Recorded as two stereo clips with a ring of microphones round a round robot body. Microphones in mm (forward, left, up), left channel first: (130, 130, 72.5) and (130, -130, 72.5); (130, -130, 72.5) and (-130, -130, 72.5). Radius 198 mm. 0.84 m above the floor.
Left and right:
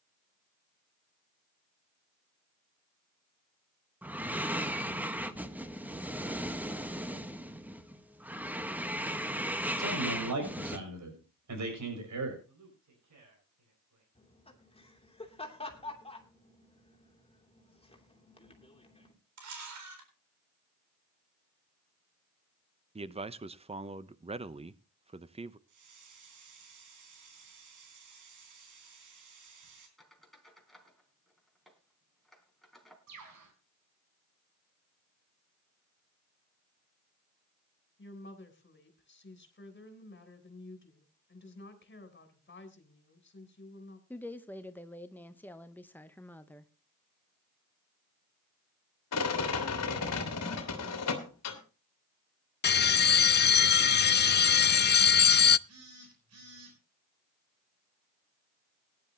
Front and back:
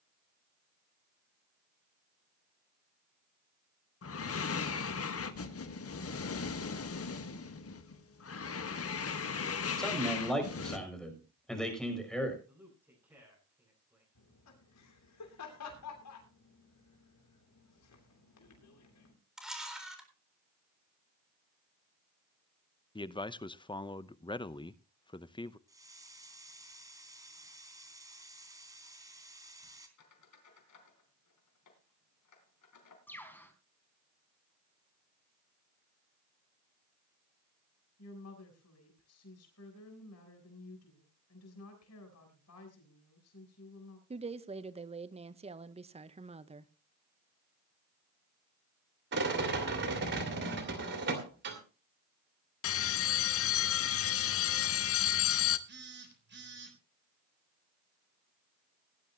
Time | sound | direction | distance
4.0 | breathing | 5° right | 1.4 m
9.8 | a man speaking | 85° right | 6 m
12.4 | a man speaking | 100° right | 8 m
14.2 | laughter | 20° left | 3 m
19.4 | a camera shutter | 90° right | 4 m
22.9 | a man speaking | 50° right | 0.8 m
25.7 | a hiss | 100° right | 3.5 m
30.0 | a squeak | straight ahead | 3.5 m
33.1 | a bird | 85° right | 4 m
38.0 | a woman speaking | 45° left | 3.5 m
44.1 | a woman speaking | 165° left | 0.8 m
49.1 | a rattle | 125° left | 1.8 m
52.6 | a bell | 35° left | 0.5 m
55.7 | a phone buzzing | 135° right | 4 m